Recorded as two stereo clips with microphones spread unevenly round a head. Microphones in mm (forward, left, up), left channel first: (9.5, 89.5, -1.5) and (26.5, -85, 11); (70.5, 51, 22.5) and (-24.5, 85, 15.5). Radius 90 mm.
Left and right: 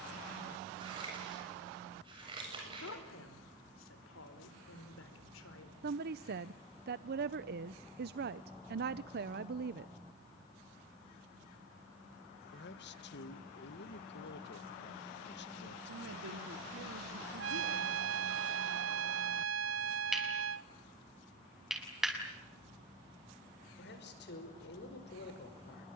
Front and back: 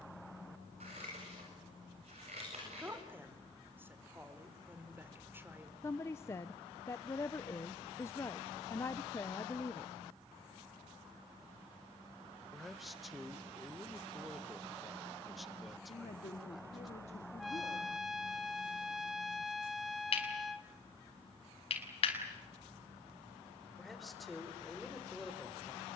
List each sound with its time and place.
0.8 s scissors: 150° right, 8 m
2.6 s a woman speaking: 90° left, 4.5 m
5.8 s a woman speaking: 85° right, 0.7 m
12.5 s a man speaking: 70° left, 1.3 m
15.9 s a woman speaking: 75° right, 1.9 m
17.4 s a trumpet: 110° right, 1.0 m
20.1 s cutlery clinking: 5° left, 6 m
23.8 s a man speaking: 70° left, 5.5 m